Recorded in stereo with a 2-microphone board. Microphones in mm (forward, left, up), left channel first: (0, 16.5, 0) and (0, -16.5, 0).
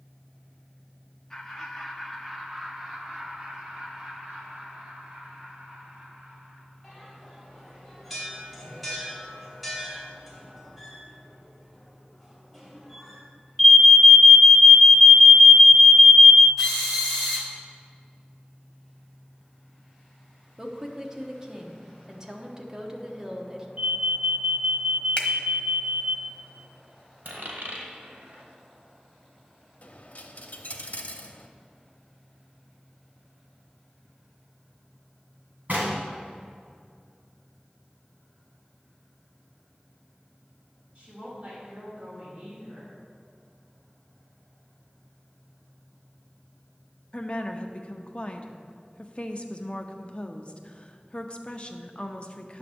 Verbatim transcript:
Go quickly to the king and tell him to go to the hill that he... She won't let Carol go in either. Her manner had become quieter. Her face was more composed, her expression almost recovered.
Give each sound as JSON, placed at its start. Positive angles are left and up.
{"t": 1.3, "sound": "laughter", "side_deg": 15, "distance_m": 1.0}
{"t": 6.8, "sound": "a bell", "side_deg": -5, "distance_m": 2.5}
{"t": 13.6, "sound": "an alarm", "side_deg": 5, "distance_m": 0.6}
{"t": 16.6, "sound": "a drill", "side_deg": 5, "distance_m": 2.0}
{"t": 20.6, "sound": "a woman speaking", "side_deg": -20, "distance_m": 0.8}
{"t": 23.8, "sound": "an alarm", "side_deg": -45, "distance_m": 0.6}
{"t": 25.2, "sound": "a finger snap", "side_deg": 30, "distance_m": 1.1}
{"t": 27.2, "sound": "a dropped coin", "side_deg": -80, "distance_m": 1.4}
{"t": 29.8, "sound": "a dropped coin", "side_deg": 55, "distance_m": 0.6}
{"t": 35.7, "sound": "knocking", "side_deg": -70, "distance_m": 2.5}
{"t": 41.0, "sound": "a woman speaking", "side_deg": -40, "distance_m": 2.0}
{"t": 47.1, "sound": "a woman speaking", "side_deg": 35, "distance_m": 0.6}